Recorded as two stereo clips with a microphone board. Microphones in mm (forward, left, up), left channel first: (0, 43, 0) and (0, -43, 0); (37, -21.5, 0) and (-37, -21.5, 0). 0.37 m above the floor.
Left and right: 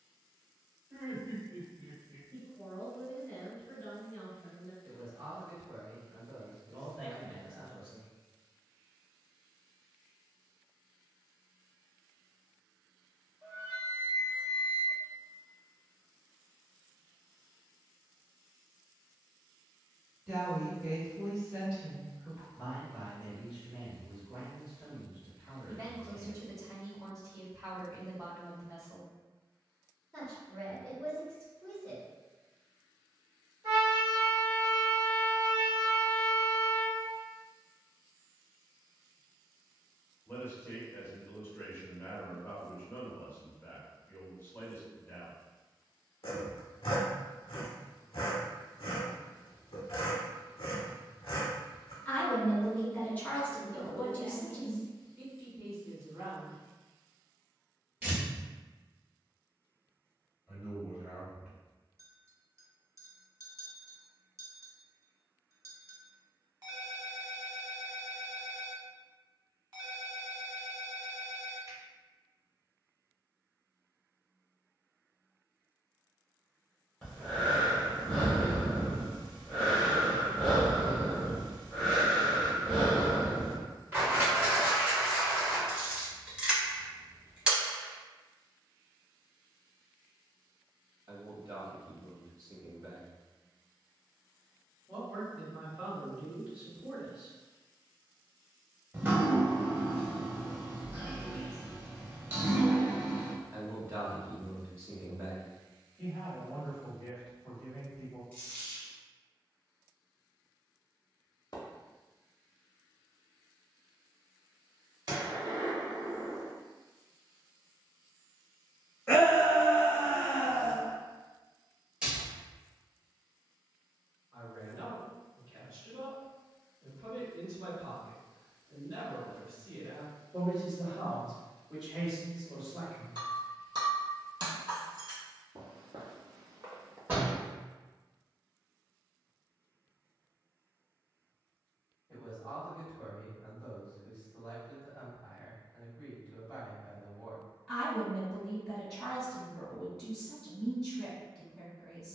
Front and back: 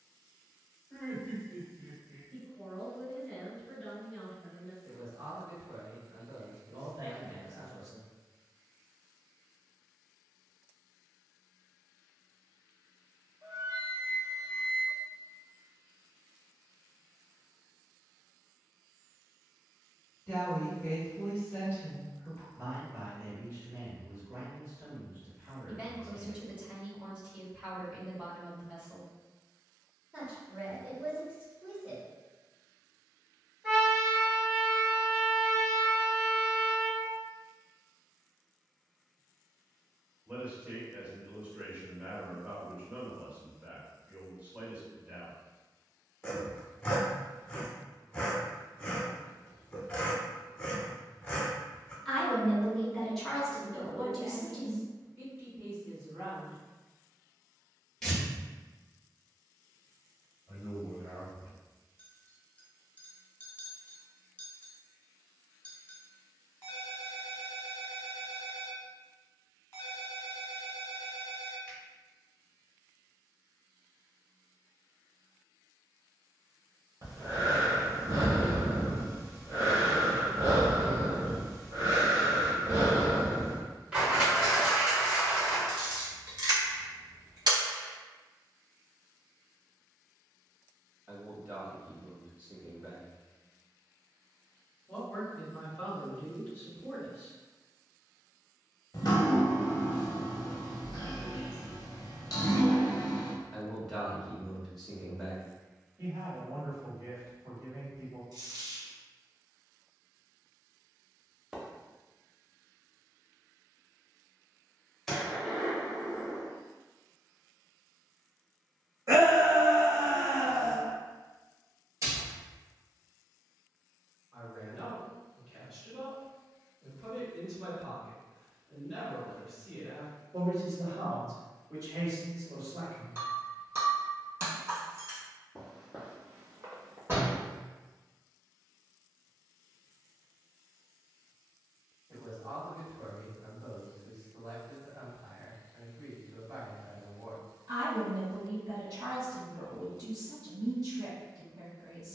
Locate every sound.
0.9 s laughter: 95° right, 1.2 m; by 2.2 s 130° right, 1.6 m
2.3 s a woman speaking: 100° left, 1.5 m
4.8 s a man speaking: 145° right, 1.9 m
6.7 s a man speaking: 170° right, 1.7 m
13.4 s a flute: 140° right, 1.8 m
20.3 s a woman speaking: 15° right, 1.4 m
22.5 s a man speaking: 150° right, 1.1 m
25.7 s a woman speaking: 110° right, 1.4 m
30.1 s a woman speaking: 150° left, 1.5 m
33.6 s a trumpet: 100° right, 1.5 m
40.3 s a man speaking: 130° left, 1.0 m
46.2 s sawing: 75° left, 0.7 m
52.0 s a woman speaking: 80° left, 0.9 m
53.7 s a woman speaking: 140° right, 1.5 m
58.0 s tearing paper: 70° right, 1.2 m
60.5 s a man speaking: 170° right, 1.9 m
62.0 s a clink: 60° right, 0.5 m
66.6 s a ringtone: 55° right, 1.0 m
71.7 s a finger snap: 130° right, 1.9 m
77.0 s breathing: 170° left, 1.1 m
83.9 s crushing: 120° right, 1.5 m
85.7 s a camera shutter: 170° right, 1.0 m
91.1 s a man speaking: 120° right, 1.5 m
94.9 s a man speaking: 40° right, 1.2 m
98.9 s dripping: 25° right, 0.6 m
103.5 s a man speaking: 90° right, 0.9 m
106.0 s a man speaking: straight behind, 1.8 m
108.3 s a dropped coin: 165° left, 1.3 m
111.5 s a splash: 100° left, 0.6 m
115.1 s a gunshot: 85° right, 1.0 m
119.1 s a shout: 160° left, 1.4 m
122.0 s a splash: 165° right, 1.2 m
124.3 s a man speaking: 90° right, 1.0 m
130.3 s a man speaking: straight behind, 1.5 m
133.2 s breaking glass: 125° right, 1.8 m
135.6 s footsteps: 80° right, 0.8 m; by 137.0 s 150° right, 0.9 m
137.1 s a door slam: 145° right, 1.1 m
142.1 s a man speaking: 165° right, 1.8 m
147.7 s a woman speaking: straight behind, 2.0 m